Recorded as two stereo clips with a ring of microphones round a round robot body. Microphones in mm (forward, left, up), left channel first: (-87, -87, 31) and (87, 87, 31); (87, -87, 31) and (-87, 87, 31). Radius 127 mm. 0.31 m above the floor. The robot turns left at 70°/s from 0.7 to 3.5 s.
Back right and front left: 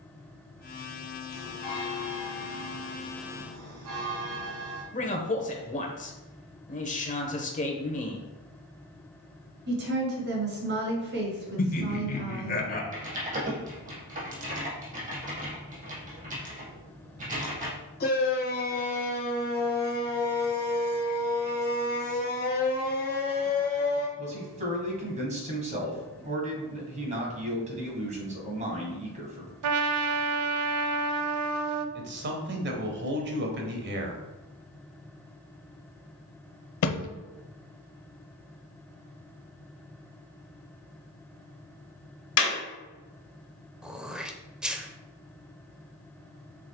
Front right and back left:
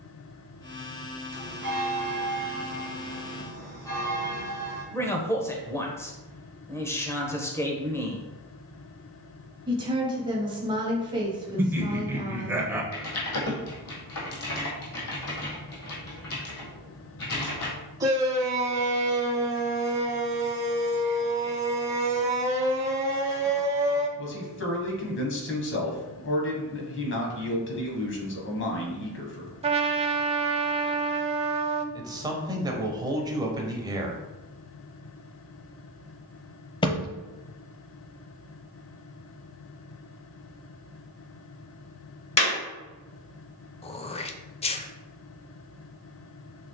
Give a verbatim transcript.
Bring a horse at once. They shan't escape me. He turned to them a smiling face with smiling eyes. Was he thoroughly convinced himself, or did he not yield to the illusions of a mind eager for... It's something that will hold you up in the air.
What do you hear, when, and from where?
1.3 s a bell: 175° right, 3 m; by 4.8 s 30° left, 3 m
4.9 s a man speaking: 115° right, 1.3 m
9.7 s a woman speaking: 70° left, 1.9 m
11.6 s laughter: 150° right, 1.2 m
12.9 s typing on a keyboard: 15° right, 2 m
18.0 s a shout: 155° right, 1.2 m
24.2 s a man speaking: 15° right, 2 m
29.6 s a trumpet: 70° left, 0.6 m
31.9 s a man speaking: 65° left, 1.2 m
36.8 s a thud: 115° right, 0.7 m
42.4 s a clap: 110° right, 2.5 m
43.8 s throat clearing: 35° right, 0.6 m